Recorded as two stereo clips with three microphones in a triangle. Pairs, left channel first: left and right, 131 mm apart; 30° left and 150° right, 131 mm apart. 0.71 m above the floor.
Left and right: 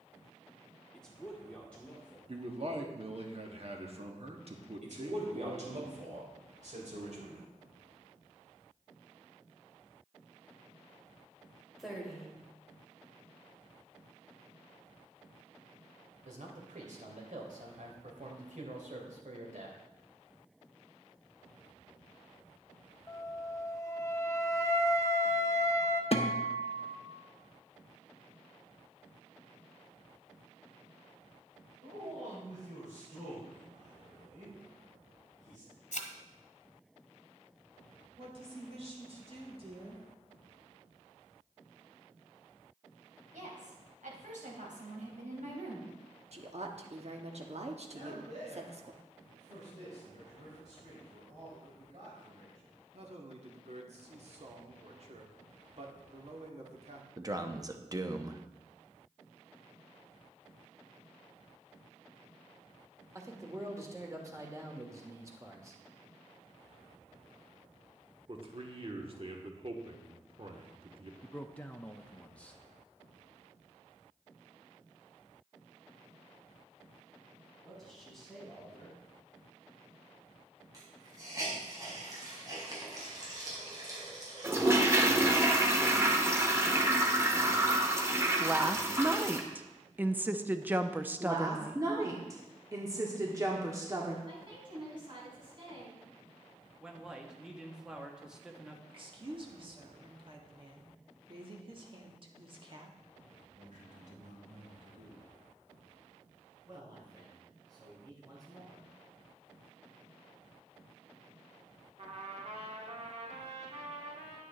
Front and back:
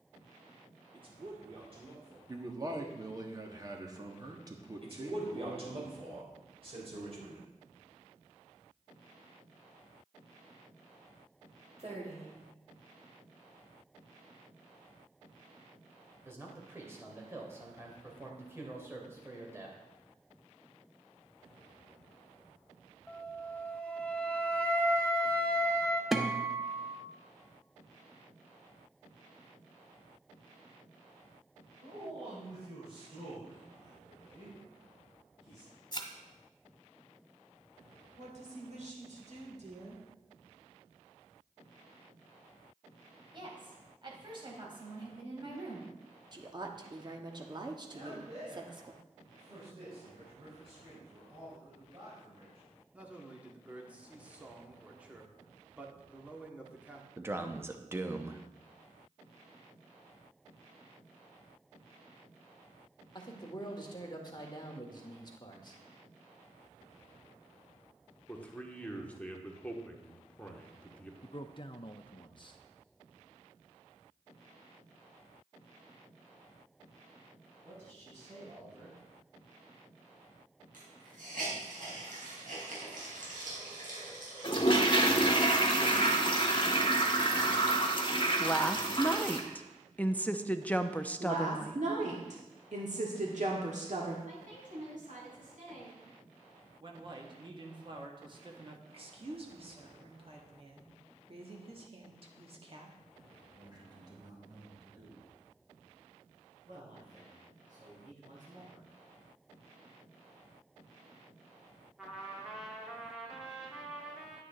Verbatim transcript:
It's wood we ought to look for. He would like Millie had had it from her to put It's wood we ought to look for, said Sir Richmond. Thirty. Does not the priest on the hill sometimes perform the funeral service for your dead? Ought to be very much obliged to you, said the squire. First this and the terrific screams were all that we got from Rachel. Not only did the birds cease song or chirp, but the lowing of the cap. The drums of doom. I think the world is turned upside down with in these parts. For three years they have been hoping and praying that the... He broke down all at once. Hey, Oliver. Last night, insisted Jumper stubbornly. Last night, insisted Jumper stubbornly. I think Tina decided to stay. When light, knead in flour till stiff enough. Excuse me, sir, replied the man, raising his hand to his cap. Well, my friend. Once more.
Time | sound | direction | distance
0.9 | a man speaking | 175° left | 1.2 m
2.3 | a man speaking | 100° right | 1.4 m
4.8 | a man speaking | 110° right | 4 m
11.8 | a woman speaking | straight behind | 3.5 m
16.2 | a man speaking | 80° right | 2.5 m
23.1 | a flute | 95° left | 0.7 m
26.1 | a guitar | 120° left | 0.8 m
31.8 | a man speaking | 105° right | 4.5 m
35.9 | a thud | 80° left | 1.1 m
38.2 | a woman speaking | 130° right | 3 m
43.3 | a woman speaking | 100° right | 3.5 m
46.3 | a woman speaking | 100° right | 1.2 m
47.9 | a man speaking | 110° right | 4 m
52.9 | a man speaking | 70° right | 1.7 m
57.2 | a man speaking | 100° right | 0.8 m
63.1 | a man speaking | 25° right | 1.7 m
68.3 | a man speaking | 50° right | 1.4 m
71.2 | a man speaking | 15° left | 0.5 m
77.6 | a man speaking | straight behind | 5 m
80.7 | a hiss | 150° right | 4 m
84.4 | a toilet flushing | 20° right | 1.3 m
88.4 | a woman speaking | 35° right | 0.5 m
91.2 | a woman speaking | 155° right | 1.5 m
94.3 | a woman speaking | 140° right | 5 m
96.8 | a man speaking | 170° right | 1.4 m
98.9 | a woman speaking | 125° right | 1.7 m
103.5 | a man speaking | 95° right | 4.5 m
106.7 | a man speaking | 150° right | 5 m
112.0 | a trumpet | 65° right | 1.6 m